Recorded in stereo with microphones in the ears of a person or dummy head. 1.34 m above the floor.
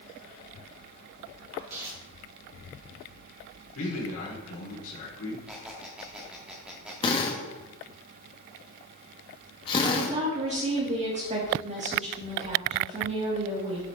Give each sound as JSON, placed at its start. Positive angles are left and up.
{"t": 1.5, "sound": "footsteps", "side_deg": -40, "distance_m": 3.0}
{"t": 3.8, "sound": "a man speaking", "side_deg": 75, "distance_m": 4.0}
{"t": 5.5, "sound": "a squeak", "side_deg": -5, "distance_m": 1.3}
{"t": 7.0, "sound": "a drill", "side_deg": 25, "distance_m": 1.0}
{"t": 9.8, "sound": "a woman speaking", "side_deg": -30, "distance_m": 2.5}